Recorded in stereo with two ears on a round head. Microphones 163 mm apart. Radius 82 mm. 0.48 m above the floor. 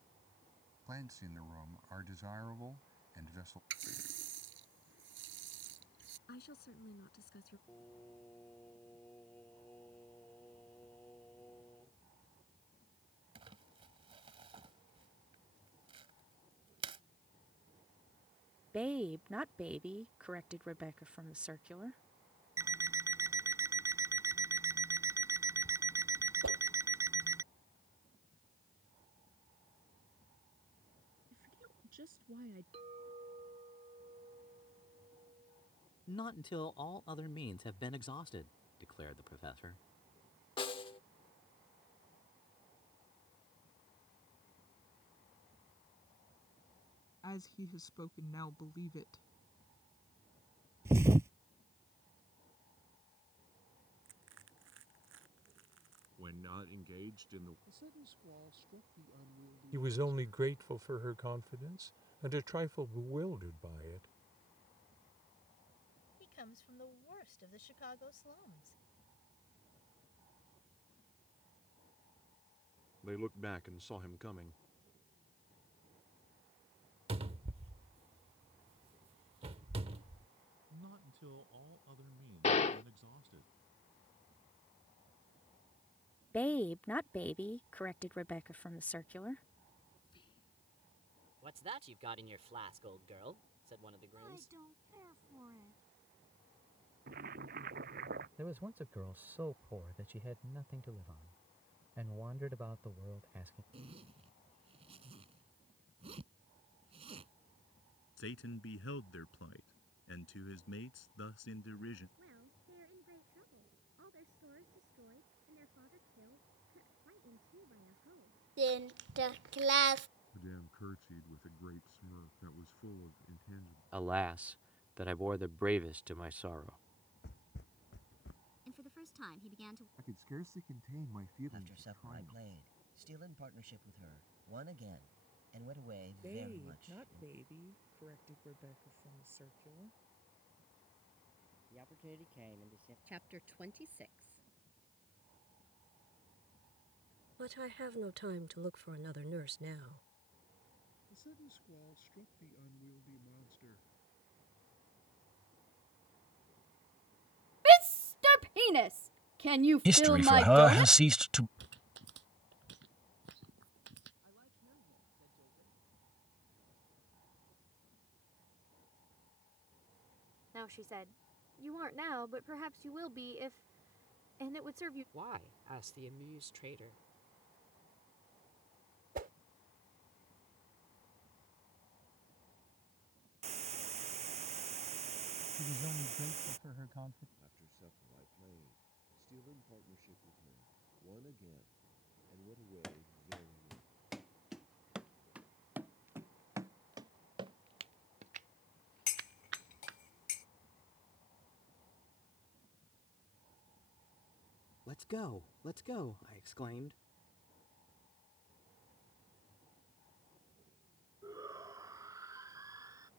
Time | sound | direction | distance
0.9 | a man speaking | 20° right (ahead or behind) | ?
3.7 | a running tap | 70° right (ahead or behind) | ?
6.3 | a woman speaking | 60° left (ahead or behind) | ?
7.7 | singing | 10° left (ahead or behind) | ?
13.3 | crumpling | 30° right (ahead or behind) | ?
18.7 | a woman speaking | 5° right (ahead or behind) | ?
22.6 | an alarm clock | 15° right (ahead or behind) | ?
26.4 | a whoosh | 90° right | ?
31.3 | a woman speaking | 50° right (ahead or behind) | ?
32.7 | a clink | 35° right (ahead or behind) | ?
36.1 | a man speaking | 25° left (ahead or behind) | ?
40.6 | a snare drum | 30° left (ahead or behind) | ?
47.2 | a woman speaking | 20° left (ahead or behind) | ?
50.9 | a thud | 15° right (ahead or behind) | ?
54.0 | crushing | 80° right | ?
56.2 | a man speaking | 25° right (ahead or behind) | ?
57.7 | a man speaking | 55° right (ahead or behind) | ?
59.7 | a man speaking | 20° right (ahead or behind) | ?
66.2 | a woman speaking | 50° left (ahead or behind) | ?
73.0 | a man speaking | centre (ahead or behind) | ?
77.1 | a cupboard door | 30° right (ahead or behind) | ?
80.7 | a man speaking | 70° right (ahead or behind) | ?
82.4 | a gunshot | 35° left (ahead or behind) | ?
86.3 | a woman speaking | 10° left (ahead or behind) | ?
90.0 | whispering | 25° left (ahead or behind) | ?
91.4 | a man speaking | 35° right (ahead or behind) | ?
94.2 | a woman speaking | 15° right (ahead or behind) | ?
97.1 | boiling | 55° right (ahead or behind) | ?
98.4 | a man speaking | 10° right (ahead or behind) | ?
103.7 | a zipper | 35° right (ahead or behind) | ?
108.2 | a man speaking | 75° left (ahead or behind) | ?
112.2 | a woman speaking | 70° right (ahead or behind) | ?
118.6 | singing | 65° right (ahead or behind) | ?
120.3 | a man speaking | 80° left | ?
123.9 | a man speaking | 10° right (ahead or behind) | ?
127.2 | footsteps | 55° left (ahead or behind) | ?
128.7 | a woman speaking | centre (ahead or behind) | ?
130.0 | a man speaking | 15° right (ahead or behind) | ?
131.5 | a man speaking | 50° right (ahead or behind) | ?
136.2 | a woman speaking | 15° right (ahead or behind) | ?
141.7 | a man speaking | 10° right (ahead or behind) | ?
143.1 | a woman speaking | 10° right (ahead or behind) | ?
147.4 | a woman speaking | 60° right (ahead or behind) | ?
151.1 | a man speaking | 50° left (ahead or behind) | ?
157.7 | a shout | 30° right (ahead or behind) | ?
159.8 | a man speaking | 5° right (ahead or behind) | ?
161.6 | a pop | 65° right (ahead or behind) | ?
164.2 | a woman speaking | 85° right | ?
170.5 | a woman speaking | 15° right (ahead or behind) | ?
175.1 | a woman speaking | 30° right (ahead or behind) | ?
179.2 | a whoosh | 45° right (ahead or behind) | ?
183.4 | a hiss | 35° right (ahead or behind) | ?
185.6 | a man speaking | 25° right (ahead or behind) | ?
187.4 | a man speaking | 20° right (ahead or behind) | ?
192.8 | running footsteps | 5° left (ahead or behind) | ?
199.1 | cutlery clinking | 45° left (ahead or behind) | ?
204.9 | a man speaking | 30° left (ahead or behind) | ?
211.2 | a shout | 20° right (ahead or behind) | ?